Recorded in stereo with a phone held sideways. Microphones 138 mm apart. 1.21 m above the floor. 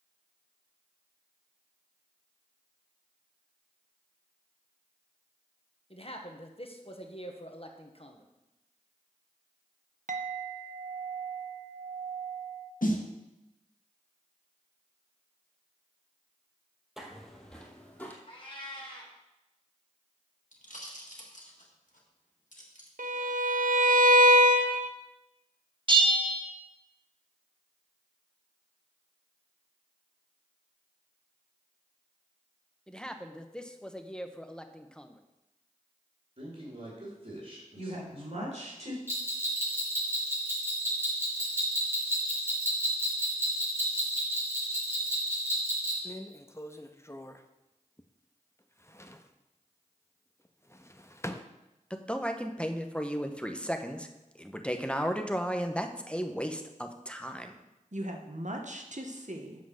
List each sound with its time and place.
5.9 s a man speaking: 45° left (ahead or behind), 1.1 m
10.1 s a clink: 65° right (ahead or behind), 0.7 m
12.8 s a snare drum: 80° left, 1.1 m
17.0 s footsteps: 5° right (ahead or behind), 1.5 m; by 18.1 s 15° left (ahead or behind), 1.8 m
18.3 s a cat meowing: 40° left (ahead or behind), 2 m
20.5 s a pop: 65° left (ahead or behind), 1.9 m
23.0 s a violin: 70° right (ahead or behind), 0.7 m
25.9 s a bell: 35° right (ahead or behind), 1.1 m
32.9 s a man speaking: 5° left (ahead or behind), 0.8 m
36.4 s a man speaking: 55° right (ahead or behind), 2.5 m
37.8 s a woman speaking: 55° right (ahead or behind), 4 m
39.1 s a bell: 20° right (ahead or behind), 3 m
46.0 s a drawer: 20° left (ahead or behind), 0.5 m
51.9 s a man speaking: 10° left (ahead or behind), 0.8 m
57.9 s a woman speaking: 60° right (ahead or behind), 1.1 m